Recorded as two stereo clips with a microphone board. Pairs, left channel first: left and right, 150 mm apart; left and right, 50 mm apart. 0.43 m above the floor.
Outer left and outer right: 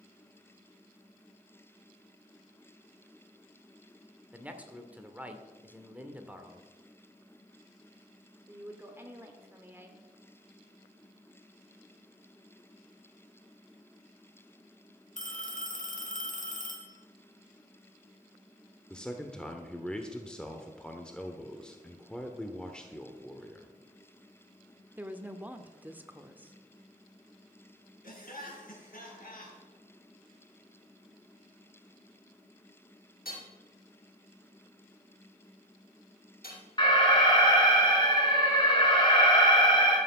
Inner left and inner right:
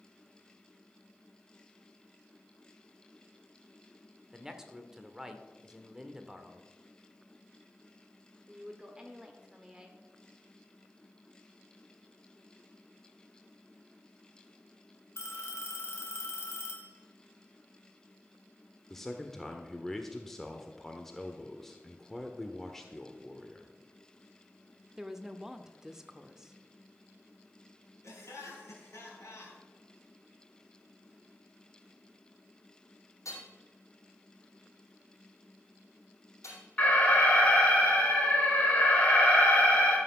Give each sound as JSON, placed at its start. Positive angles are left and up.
{"t": 4.3, "sound": "a man speaking", "side_deg": -10, "distance_m": 1.3}
{"t": 8.5, "sound": "a woman speaking", "side_deg": -15, "distance_m": 1.3}
{"t": 15.2, "sound": "a phone ringing", "side_deg": 60, "distance_m": 2.5}
{"t": 18.9, "sound": "a man speaking", "side_deg": 5, "distance_m": 1.1}
{"t": 25.0, "sound": "a woman speaking", "side_deg": -10, "distance_m": 0.8}
{"t": 28.0, "sound": "laughter", "side_deg": 75, "distance_m": 4.5}
{"t": 33.2, "sound": "hammering", "side_deg": 90, "distance_m": 5.0}
{"t": 36.8, "sound": "an alarm", "side_deg": 30, "distance_m": 4.5}